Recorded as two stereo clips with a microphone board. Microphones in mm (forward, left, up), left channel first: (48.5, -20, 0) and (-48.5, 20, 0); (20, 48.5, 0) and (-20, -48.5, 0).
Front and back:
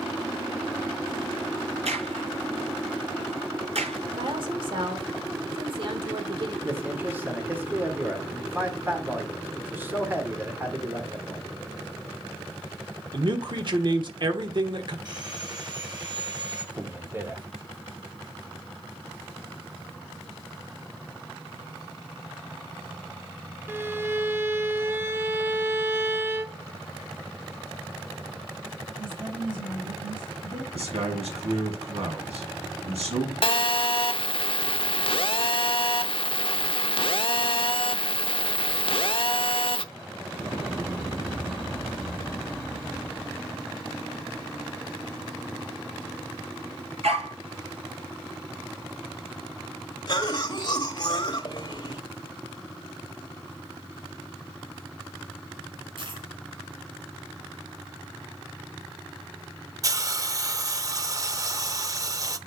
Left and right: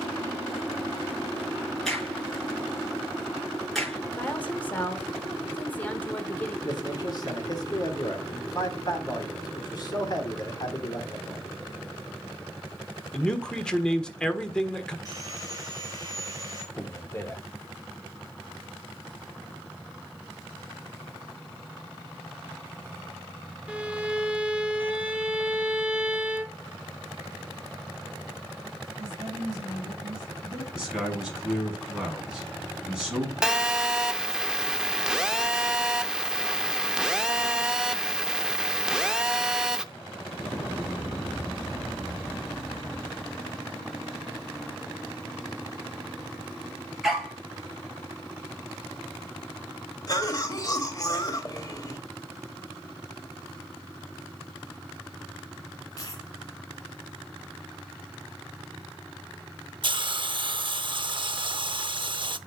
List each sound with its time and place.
1.9 s a crack: 155° left, 4.5 m
4.1 s a woman speaking: 140° left, 1.4 m
6.6 s a man speaking: 95° left, 1.8 m
13.1 s a man speaking: 145° left, 1.2 m
15.1 s sawing: 160° right, 3 m
16.7 s a man speaking: 110° left, 0.9 m
23.7 s a violin: 175° right, 0.7 m
29.0 s a woman speaking: 160° right, 3.5 m
30.7 s a man speaking: 165° left, 5.5 m
33.4 s a phone buzzing: 30° right, 0.5 m
40.3 s an explosion: 150° left, 5.5 m
47.0 s a dog barking: 160° left, 4 m
50.1 s a cough: 20° left, 1.9 m
56.0 s a dropped coin: 120° left, 2.5 m
59.8 s a hiss: 145° right, 0.6 m